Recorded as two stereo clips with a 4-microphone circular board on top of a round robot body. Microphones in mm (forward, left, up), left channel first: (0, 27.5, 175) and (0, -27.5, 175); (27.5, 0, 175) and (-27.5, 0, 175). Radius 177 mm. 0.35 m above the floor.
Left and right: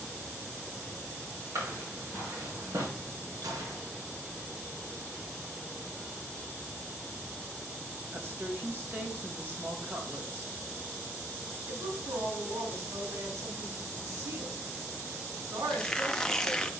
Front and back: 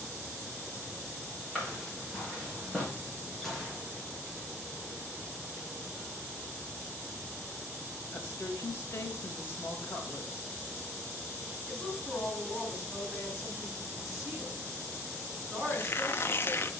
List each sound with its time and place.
1.6 s footsteps: 90° right, 5 m
3.4 s a gunshot: 90° right, 2 m
8.1 s a woman speaking: 45° right, 3 m
11.7 s a woman speaking: 100° right, 4.5 m
15.7 s tearing paper: 15° left, 0.9 m